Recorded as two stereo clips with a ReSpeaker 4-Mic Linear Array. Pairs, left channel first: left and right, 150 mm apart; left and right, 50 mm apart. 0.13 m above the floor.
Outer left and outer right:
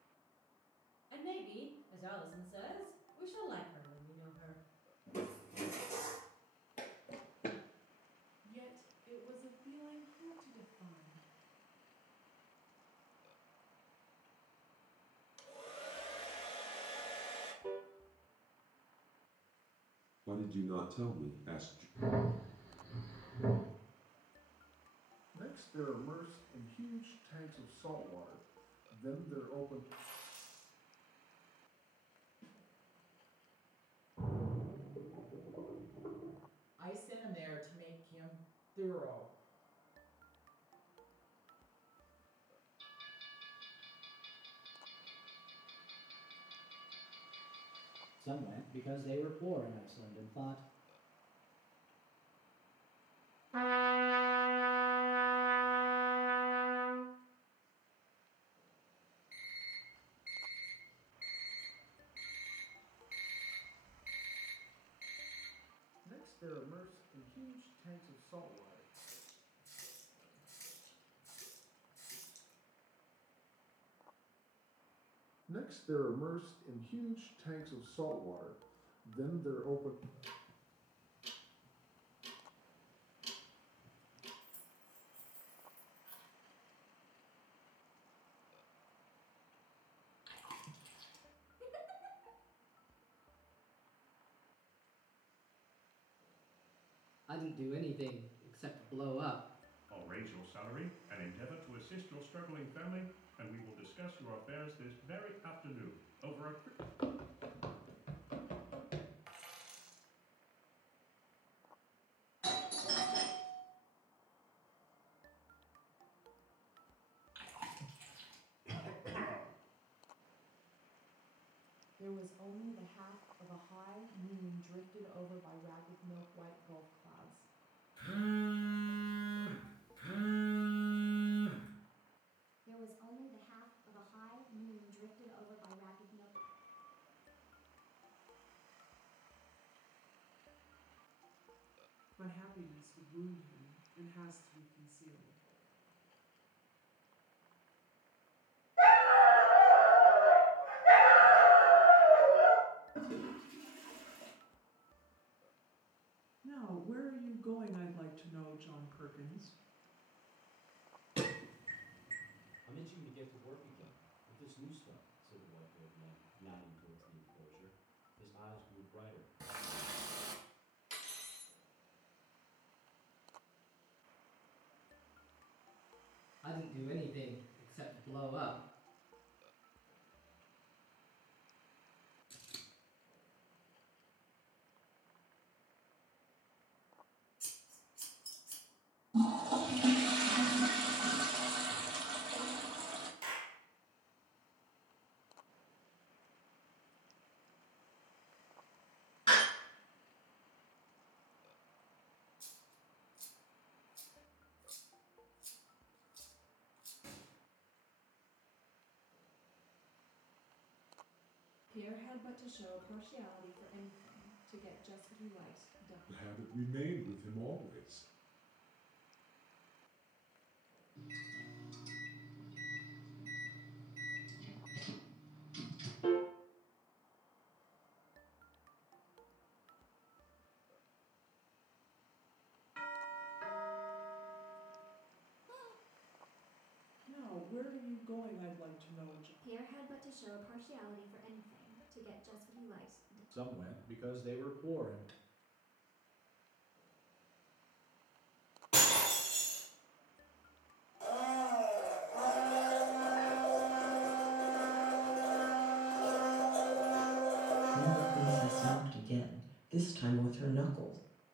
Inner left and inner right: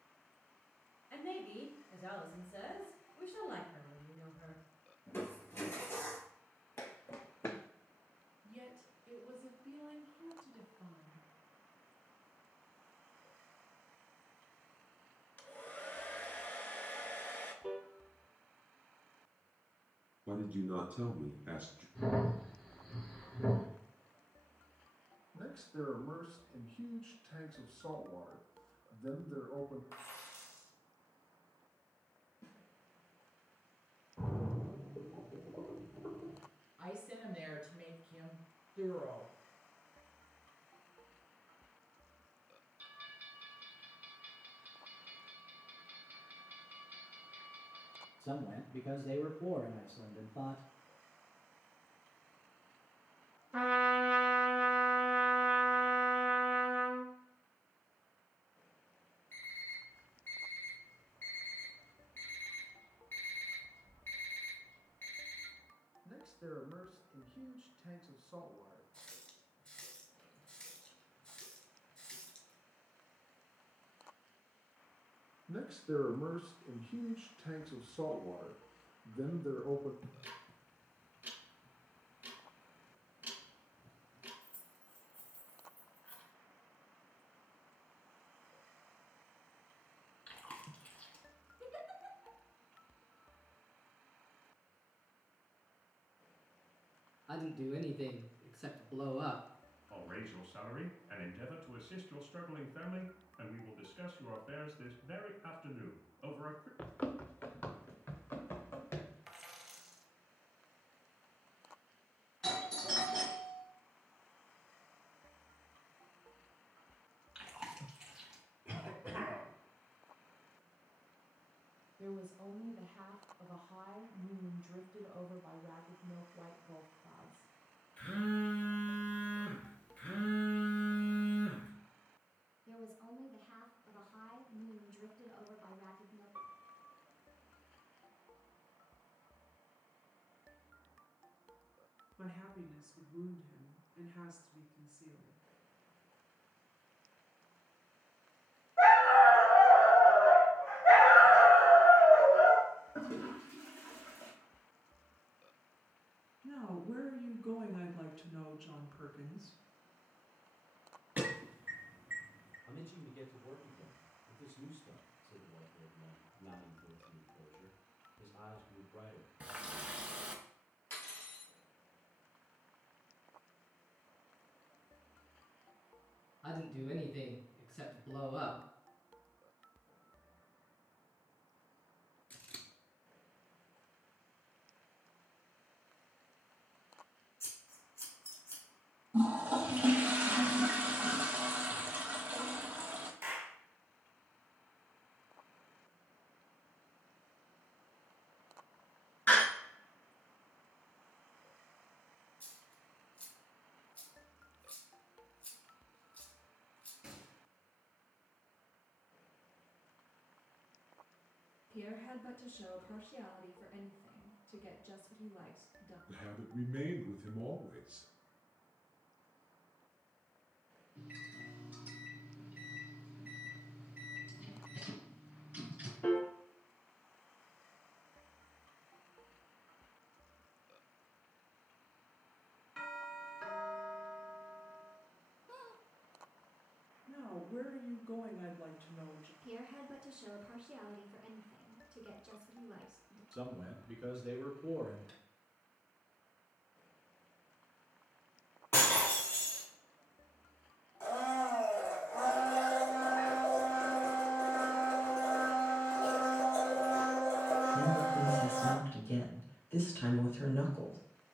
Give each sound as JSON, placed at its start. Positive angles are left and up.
{"t": 1.1, "sound": "a woman speaking", "side_deg": 45, "distance_m": 2.0}
{"t": 5.1, "sound": "crushing", "side_deg": 55, "distance_m": 1.7}
{"t": 6.8, "sound": "footsteps", "side_deg": 60, "distance_m": 0.7}
{"t": 8.4, "sound": "a woman speaking", "side_deg": -20, "distance_m": 1.5}
{"t": 15.4, "sound": "a hair dryer", "side_deg": 40, "distance_m": 0.6}
{"t": 17.6, "sound": "a piano", "side_deg": -15, "distance_m": 0.7}
{"t": 20.3, "sound": "a man speaking", "side_deg": -35, "distance_m": 1.8}
{"t": 21.9, "sound": "a crack", "side_deg": 15, "distance_m": 1.8}
{"t": 25.3, "sound": "a man speaking", "side_deg": 15, "distance_m": 1.4}
{"t": 29.9, "sound": "a dropped coin", "side_deg": 70, "distance_m": 1.4}
{"t": 32.4, "sound": "a snare drum", "side_deg": 65, "distance_m": 1.5}
{"t": 34.2, "sound": "a splash", "side_deg": 30, "distance_m": 1.7}
{"t": 36.8, "sound": "a woman speaking", "side_deg": -25, "distance_m": 2.0}
{"t": 42.8, "sound": "a bell", "side_deg": -35, "distance_m": 2.0}
{"t": 48.2, "sound": "a man speaking", "side_deg": 65, "distance_m": 2.5}
{"t": 53.5, "sound": "a trumpet", "side_deg": -25, "distance_m": 1.9}
{"t": 59.3, "sound": "an alarm clock", "side_deg": 60, "distance_m": 1.8}
{"t": 66.0, "sound": "a man speaking", "side_deg": -15, "distance_m": 1.0}
{"t": 68.9, "sound": "a running tap", "side_deg": 20, "distance_m": 1.2}
{"t": 75.5, "sound": "a man speaking", "side_deg": -10, "distance_m": 1.2}
{"t": 80.0, "sound": "ticking", "side_deg": -45, "distance_m": 1.4}
{"t": 84.4, "sound": "keys jangling", "side_deg": 30, "distance_m": 1.2}
{"t": 90.3, "sound": "chewing", "side_deg": 35, "distance_m": 0.7}
{"t": 91.6, "sound": "a giggle", "side_deg": -15, "distance_m": 1.5}
{"t": 97.3, "sound": "a man speaking", "side_deg": -5, "distance_m": 1.2}
{"t": 99.9, "sound": "a man speaking", "side_deg": -15, "distance_m": 1.3}
{"t": 106.8, "sound": "running footsteps", "side_deg": 30, "distance_m": 0.7}
{"t": 109.3, "sound": "a dropped coin", "side_deg": -5, "distance_m": 0.9}
{"t": 112.4, "sound": "a doorbell", "side_deg": 15, "distance_m": 1.7}
{"t": 117.3, "sound": "chewing", "side_deg": -15, "distance_m": 1.0}
{"t": 118.7, "sound": "a cough", "side_deg": -25, "distance_m": 1.4}
{"t": 122.0, "sound": "a woman speaking", "side_deg": -30, "distance_m": 1.5}
{"t": 128.0, "sound": "a phone buzzing", "side_deg": 30, "distance_m": 1.4}
{"t": 132.7, "sound": "a woman speaking", "side_deg": 20, "distance_m": 1.6}
{"t": 136.3, "sound": "a piano", "side_deg": -55, "distance_m": 0.9}
{"t": 142.2, "sound": "a woman speaking", "side_deg": -15, "distance_m": 1.6}
{"t": 148.8, "sound": "a dog barking", "side_deg": 70, "distance_m": 1.5}
{"t": 152.9, "sound": "a toilet flushing", "side_deg": 70, "distance_m": 2.0}
{"t": 156.4, "sound": "a woman speaking", "side_deg": 5, "distance_m": 1.3}
{"t": 161.2, "sound": "an alarm", "side_deg": -40, "distance_m": 1.5}
{"t": 162.7, "sound": "a man speaking", "side_deg": 55, "distance_m": 2.5}
{"t": 169.4, "sound": "a running tap", "side_deg": -25, "distance_m": 0.8}
{"t": 170.9, "sound": "cutlery clinking", "side_deg": 55, "distance_m": 1.7}
{"t": 176.4, "sound": "a man speaking", "side_deg": 15, "distance_m": 1.5}
{"t": 182.3, "sound": "scissors", "side_deg": 35, "distance_m": 0.8}
{"t": 187.4, "sound": "scissors", "side_deg": 70, "distance_m": 2.0}
{"t": 189.1, "sound": "a toilet flushing", "side_deg": -35, "distance_m": 0.9}
{"t": 193.2, "sound": "a clap", "side_deg": -45, "distance_m": 1.3}
{"t": 199.3, "sound": "a door slam", "side_deg": 35, "distance_m": 1.3}
{"t": 202.4, "sound": "a dropped coin", "side_deg": 35, "distance_m": 1.2}
{"t": 207.0, "sound": "a gunshot", "side_deg": -20, "distance_m": 1.1}
{"t": 211.7, "sound": "a woman speaking", "side_deg": 50, "distance_m": 2.0}
{"t": 216.1, "sound": "a man speaking", "side_deg": -35, "distance_m": 1.7}
{"t": 220.9, "sound": "a microwave", "side_deg": -35, "distance_m": 1.7}
{"t": 226.0, "sound": "a piano", "side_deg": 35, "distance_m": 0.7}
{"t": 232.8, "sound": "a doorbell", "side_deg": 10, "distance_m": 1.8}
{"t": 235.5, "sound": "a squeak", "side_deg": 25, "distance_m": 0.5}
{"t": 237.1, "sound": "a woman speaking", "side_deg": 35, "distance_m": 1.5}
{"t": 239.4, "sound": "a woman speaking", "side_deg": -20, "distance_m": 1.4}
{"t": 243.3, "sound": "a man speaking", "side_deg": -20, "distance_m": 1.1}
{"t": 245.1, "sound": "tapping", "side_deg": 5, "distance_m": 1.4}
{"t": 248.7, "sound": "breaking glass", "side_deg": 55, "distance_m": 2.5}
{"t": 251.0, "sound": "a blender", "side_deg": 55, "distance_m": 2.0}
{"t": 257.7, "sound": "a woman speaking", "side_deg": 55, "distance_m": 2.5}